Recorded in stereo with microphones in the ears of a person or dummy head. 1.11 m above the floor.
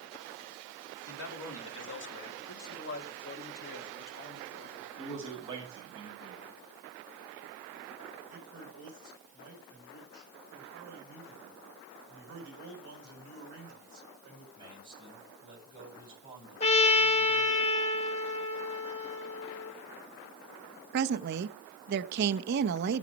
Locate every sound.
1.1 s a man speaking: 75° left (ahead or behind), 3 m; by 4.9 s 40° left (ahead or behind), 4 m
5.0 s a man speaking: 25° right (ahead or behind), 7 m
8.3 s a man speaking: 60° right (ahead or behind), 6 m
14.6 s a man speaking: 25° right (ahead or behind), 8 m
16.6 s a trumpet: 40° left (ahead or behind), 2.5 m
20.9 s a woman speaking: 60° right (ahead or behind), 0.9 m